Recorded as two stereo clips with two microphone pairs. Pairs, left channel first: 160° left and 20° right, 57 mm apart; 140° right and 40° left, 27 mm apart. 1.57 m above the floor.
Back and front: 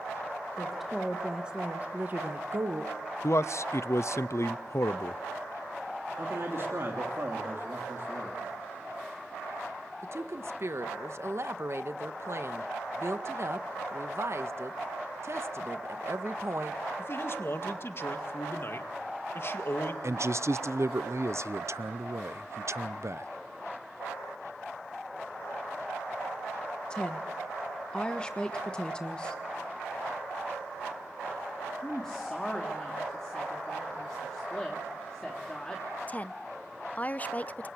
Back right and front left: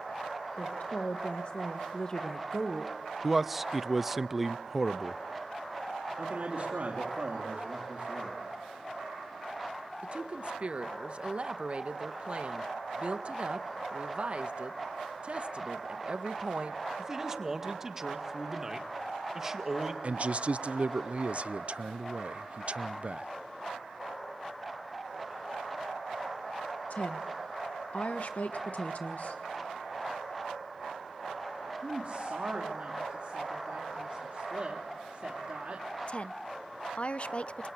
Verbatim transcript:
The tall brass lamp glittered like gold. To us, it was simply horrible. How can I describe what Carl has left us with? The two conspirators elaborated their plan, built it up, revised it, tested it at every point. If he just wanted to drink through the night, it should always... And just as deliberately as he had turned away, he turned back. Ten. Irish baked potatoes. I'm sorry not to say the batteries are split, said Dot. Ten. Irish baked potatoes.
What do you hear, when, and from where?
0.6 s a woman speaking: 110° right, 2.5 m; by 2.9 s 45° right, 1.5 m
3.2 s a man speaking: 125° left, 0.5 m
6.2 s a man speaking: 10° left, 3.5 m
10.0 s a woman speaking: 5° left, 1.1 m
17.0 s a man speaking: 115° left, 1.9 m
20.0 s a man speaking: 5° left, 0.7 m
26.9 s a woman speaking: 130° right, 1.3 m
31.8 s a woman speaking: 75° left, 3 m
36.1 s a woman speaking: 150° right, 0.6 m